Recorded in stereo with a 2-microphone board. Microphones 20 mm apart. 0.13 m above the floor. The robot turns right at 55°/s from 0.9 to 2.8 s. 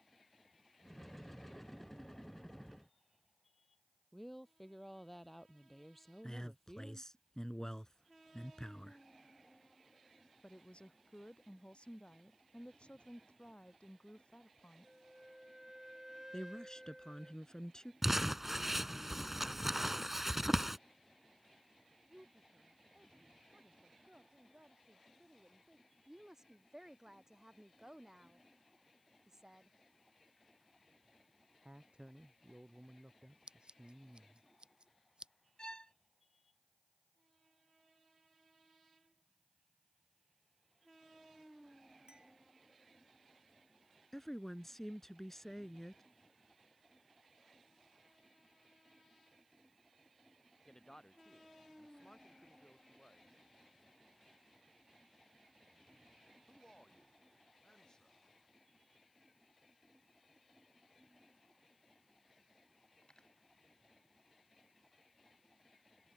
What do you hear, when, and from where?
4.1 s a woman speaking: 5° left (ahead or behind)
6.2 s a man speaking: 30° left (ahead or behind)
10.4 s a woman speaking: 75° left (ahead or behind)
14.8 s a flute: 25° right (ahead or behind)
16.3 s a woman speaking: 35° left (ahead or behind)
18.0 s crumpling: 15° right (ahead or behind)
22.1 s a woman speaking: 60° right (ahead or behind)
26.1 s a woman speaking: 25° right (ahead or behind)
31.6 s a man speaking: 60° right (ahead or behind)
33.5 s scissors: 55° right (ahead or behind)
35.6 s a violin: 50° left (ahead or behind)
42.1 s a clink: 55° right (ahead or behind)
44.1 s a woman speaking: 15° left (ahead or behind)
50.7 s a man speaking: 30° left (ahead or behind)
56.5 s a man speaking: 40° left (ahead or behind)
63.0 s cutlery clinking: 50° left (ahead or behind)